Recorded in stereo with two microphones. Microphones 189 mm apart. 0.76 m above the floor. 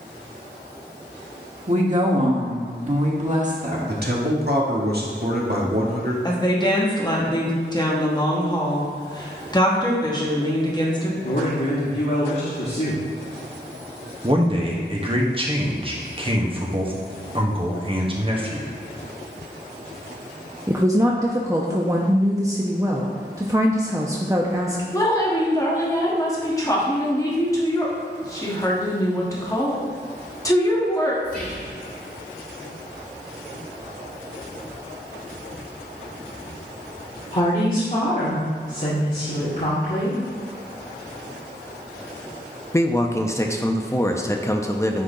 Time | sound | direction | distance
1.7 | a woman speaking | 40° right (ahead or behind) | 1.4 m
3.9 | a man speaking | 60° right (ahead or behind) | 1.3 m
6.2 | a woman speaking | 20° left (ahead or behind) | 1.4 m
11.2 | a man speaking | 55° left (ahead or behind) | 1.2 m
14.2 | a man speaking | 30° right (ahead or behind) | 1.0 m
20.7 | a woman speaking | 15° right (ahead or behind) | 0.5 m
24.9 | a woman speaking | 15° left (ahead or behind) | 1.4 m
31.2 | whispering | 50° right (ahead or behind) | 3 m
37.3 | a woman speaking | 50° left (ahead or behind) | 1.8 m
42.7 | a man speaking | 15° left (ahead or behind) | 0.5 m